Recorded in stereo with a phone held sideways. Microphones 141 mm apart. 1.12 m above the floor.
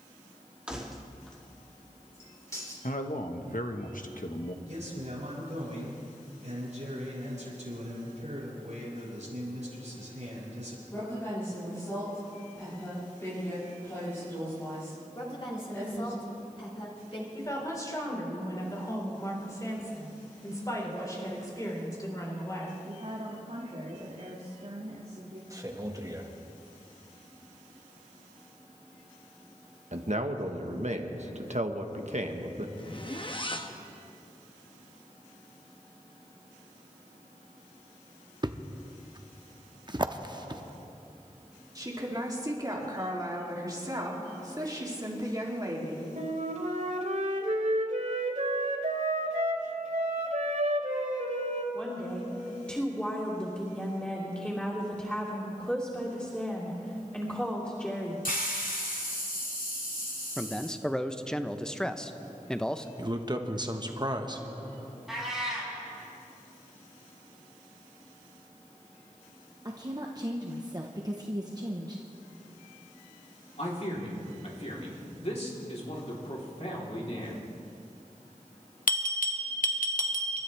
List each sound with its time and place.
0.7 s keys jangling: 5° right (ahead or behind), 1.8 m; by 2.7 s 25° left (ahead or behind), 3 m
2.8 s a man speaking: 75° left (ahead or behind), 1.2 m
4.7 s a man speaking: 55° right (ahead or behind), 6.5 m
10.9 s a woman speaking: 20° left (ahead or behind), 6 m
15.2 s a woman speaking: 40° left (ahead or behind), 2.5 m
17.3 s a woman speaking: 25° left (ahead or behind), 4 m
22.8 s a woman speaking: 45° right (ahead or behind), 2.0 m
25.5 s a man speaking: 25° right (ahead or behind), 1.7 m
29.9 s a man speaking: 55° right (ahead or behind), 1.2 m
32.8 s a zipper: 35° left (ahead or behind), 0.8 m
38.4 s a thud: 30° right (ahead or behind), 0.7 m
41.8 s a woman speaking: 25° right (ahead or behind), 2.5 m
46.2 s a flute: 60° right (ahead or behind), 1.6 m
51.7 s a woman speaking: 5° left (ahead or behind), 3 m
58.2 s a hiss: 85° left, 2.5 m
60.4 s a man speaking: 5° left (ahead or behind), 0.7 m
63.0 s a man speaking: 30° right (ahead or behind), 1.1 m
65.1 s a cat meowing: 5° right (ahead or behind), 5 m
69.7 s a woman speaking: 30° right (ahead or behind), 1.0 m
73.6 s a man speaking: 50° left (ahead or behind), 3.5 m
78.9 s a bell: 75° left (ahead or behind), 1.3 m